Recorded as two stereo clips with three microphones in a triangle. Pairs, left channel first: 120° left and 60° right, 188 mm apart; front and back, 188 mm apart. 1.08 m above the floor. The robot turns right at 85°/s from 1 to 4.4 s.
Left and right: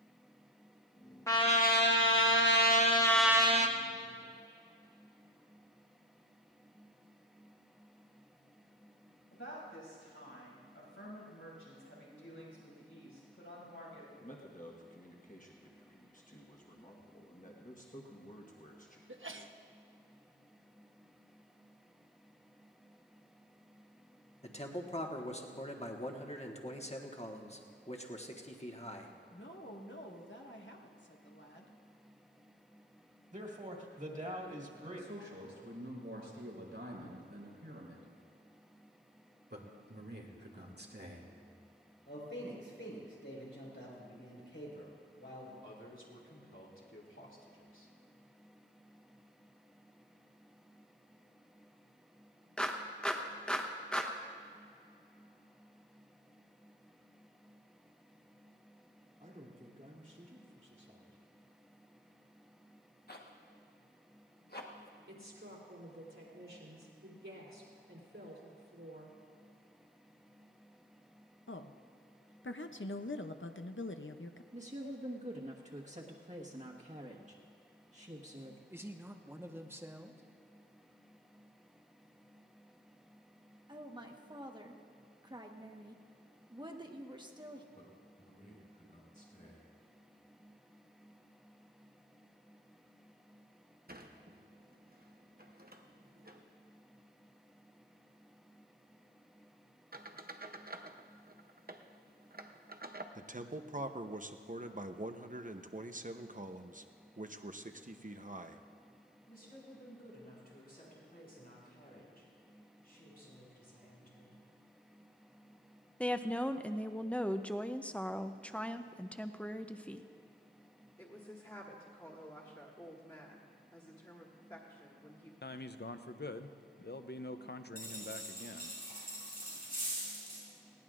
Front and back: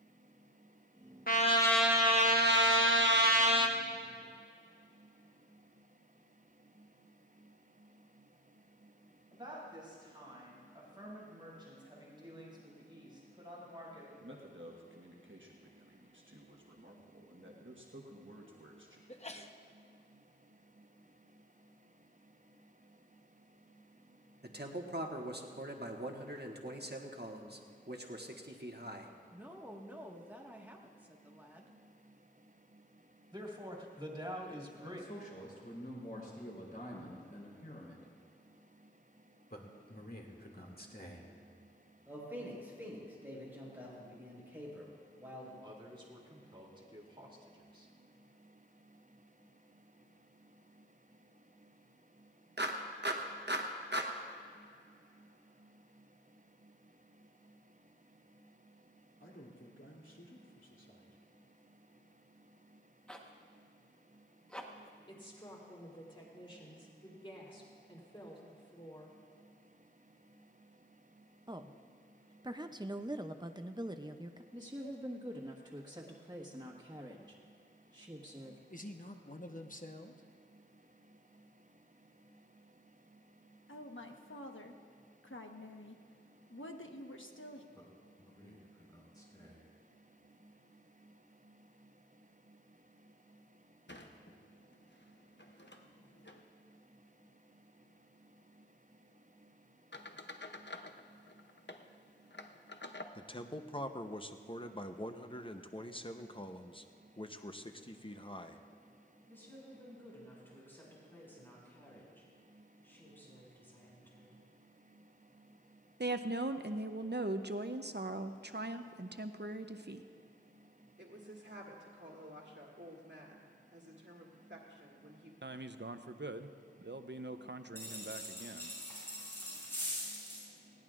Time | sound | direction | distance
1.3 | a trumpet | 45° left | 1.0 m
9.3 | a woman speaking | 115° left | 6 m
14.2 | a man speaking | 170° left | 1.3 m
19.1 | a sneeze | 55° right | 1.0 m
24.4 | a man speaking | 170° left | 1.3 m
29.3 | a woman speaking | 100° left | 1.6 m
33.3 | a man speaking | 115° right | 1.8 m
34.8 | a man speaking | 45° right | 4 m
39.5 | a man speaking | 35° right | 1.9 m
42.1 | a man speaking | 100° left | 4.5 m
45.6 | a man speaking | 115° left | 2.5 m
52.6 | a clap | 155° right | 1.1 m
59.2 | a man speaking | 10° right | 3 m
63.1 | a zipper | 85° left | 1.2 m
65.1 | a woman speaking | 65° right | 3.5 m
71.5 | a woman speaking | 110° left | 0.6 m
74.5 | a woman speaking | 115° right | 1.3 m
78.7 | a man speaking | 10° left | 0.9 m
83.7 | a woman speaking | 5° left | 1.2 m
87.8 | a man speaking | 70° left | 4.5 m
93.9 | a sliding door | 25° right | 0.9 m
99.9 | a squeak | 25° right | 0.6 m
103.2 | a man speaking | 50° right | 0.7 m
109.3 | a woman speaking | 80° left | 5 m
116.0 | a woman speaking | 155° right | 0.6 m
121.0 | a woman speaking | 170° right | 1.7 m
125.4 | a man speaking | 155° left | 0.6 m
127.8 | a dropped coin | 80° left | 6 m